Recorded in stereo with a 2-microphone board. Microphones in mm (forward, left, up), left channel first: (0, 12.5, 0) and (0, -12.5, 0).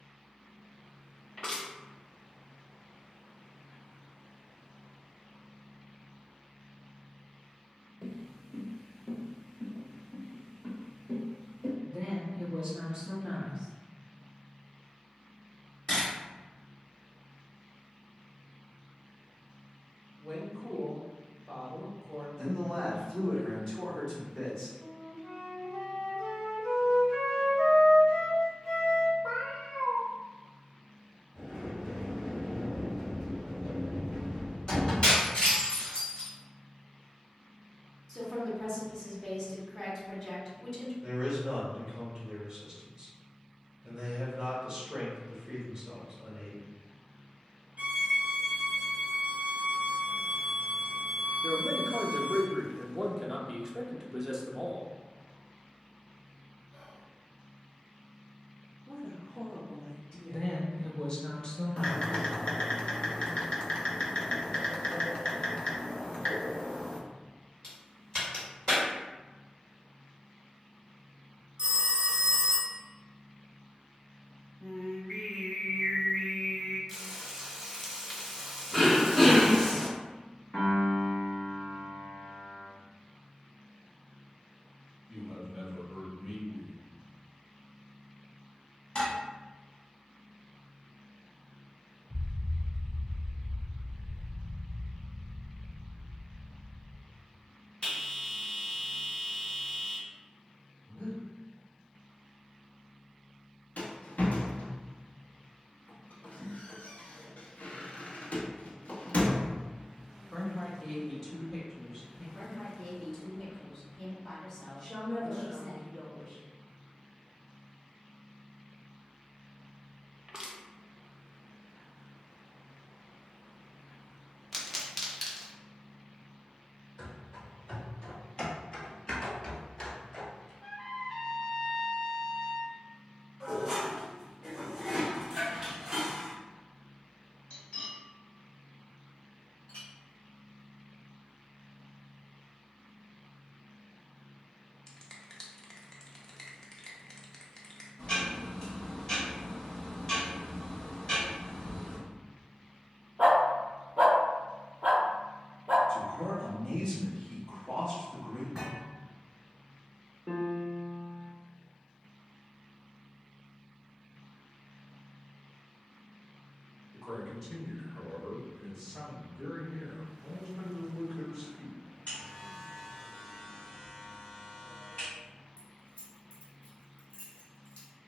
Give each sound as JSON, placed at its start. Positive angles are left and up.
{"t": 1.4, "sound": "crushing", "side_deg": 30, "distance_m": 1.1}
{"t": 8.0, "sound": "footsteps", "side_deg": -15, "distance_m": 0.9}
{"t": 11.8, "sound": "a woman speaking", "side_deg": -35, "distance_m": 1.0}
{"t": 15.9, "sound": "a camera shutter", "side_deg": 30, "distance_m": 1.6}
{"t": 20.2, "sound": "a woman speaking", "side_deg": -5, "distance_m": 0.9}
{"t": 22.4, "sound": "a man speaking", "side_deg": 25, "distance_m": 1.9}
{"t": 24.8, "sound": "a flute", "side_deg": 15, "distance_m": 1.7}
{"t": 29.2, "sound": "a cat meowing", "side_deg": 45, "distance_m": 0.9}
{"t": 31.4, "sound": "a sliding door", "side_deg": 35, "distance_m": 1.8}
{"t": 35.0, "sound": "breaking glass", "side_deg": 40, "distance_m": 1.4}
{"t": 38.1, "sound": "a woman speaking", "side_deg": 15, "distance_m": 1.5}
{"t": 41.0, "sound": "a man speaking", "side_deg": -30, "distance_m": 0.8}
{"t": 47.8, "sound": "a violin", "side_deg": -55, "distance_m": 0.7}
{"t": 51.4, "sound": "a man speaking", "side_deg": -20, "distance_m": 0.5}
{"t": 56.7, "sound": "whispering", "side_deg": 15, "distance_m": 1.2}
{"t": 58.9, "sound": "a woman speaking", "side_deg": 50, "distance_m": 0.9}
{"t": 60.2, "sound": "a woman speaking", "side_deg": 30, "distance_m": 0.6}
{"t": 61.8, "sound": "typing on a keyboard", "side_deg": 45, "distance_m": 0.5}
{"t": 67.6, "sound": "a crack", "side_deg": 35, "distance_m": 1.9}
{"t": 71.6, "sound": "a phone ringing", "side_deg": -40, "distance_m": 0.7}
{"t": 74.6, "sound": "singing", "side_deg": 15, "distance_m": 1.4}
{"t": 76.9, "sound": "frying", "side_deg": -5, "distance_m": 0.7}
{"t": 78.7, "sound": "throat clearing", "side_deg": 10, "distance_m": 0.6}
{"t": 80.5, "sound": "a piano", "side_deg": 45, "distance_m": 0.9}
{"t": 85.1, "sound": "a man speaking", "side_deg": -15, "distance_m": 1.3}
{"t": 89.0, "sound": "dishes clattering", "side_deg": 40, "distance_m": 0.9}
{"t": 92.1, "sound": "an explosion", "side_deg": -10, "distance_m": 1.8}
{"t": 97.8, "sound": "a bell", "side_deg": 45, "distance_m": 1.4}
{"t": 100.9, "sound": "breathing", "side_deg": 60, "distance_m": 1.2}
{"t": 103.8, "sound": "a rattle", "side_deg": 75, "distance_m": 0.5}
{"t": 110.3, "sound": "a woman speaking", "side_deg": 15, "distance_m": 1.6}
{"t": 112.3, "sound": "a woman speaking", "side_deg": 15, "distance_m": 1.4}
{"t": 114.8, "sound": "a woman speaking", "side_deg": 15, "distance_m": 1.7}
{"t": 120.3, "sound": "crushing", "side_deg": -25, "distance_m": 0.6}
{"t": 124.5, "sound": "a pop", "side_deg": 5, "distance_m": 0.7}
{"t": 127.0, "sound": "running footsteps", "side_deg": 30, "distance_m": 1.6}
{"t": 130.6, "sound": "a trumpet", "side_deg": 15, "distance_m": 0.6}
{"t": 133.4, "sound": "dishes clattering", "side_deg": -20, "distance_m": 1.5}
{"t": 137.5, "sound": "cutlery clinking", "side_deg": 50, "distance_m": 1.5}
{"t": 139.7, "sound": "a clink", "side_deg": 50, "distance_m": 1.1}
{"t": 144.9, "sound": "a finger snap", "side_deg": 20, "distance_m": 0.5}
{"t": 148.0, "sound": "ticking", "side_deg": 30, "distance_m": 1.2}
{"t": 153.2, "sound": "a dog barking", "side_deg": -50, "distance_m": 0.5}
{"t": 155.9, "sound": "a man speaking", "side_deg": 25, "distance_m": 1.2}
{"t": 158.6, "sound": "a thud", "side_deg": -10, "distance_m": 1.8}
{"t": 160.3, "sound": "a piano", "side_deg": 5, "distance_m": 0.5}
{"t": 166.9, "sound": "a man speaking", "side_deg": 10, "distance_m": 1.4}
{"t": 172.1, "sound": "a buzzer", "side_deg": 50, "distance_m": 1.4}
{"t": 175.6, "sound": "keys jangling", "side_deg": 50, "distance_m": 0.8}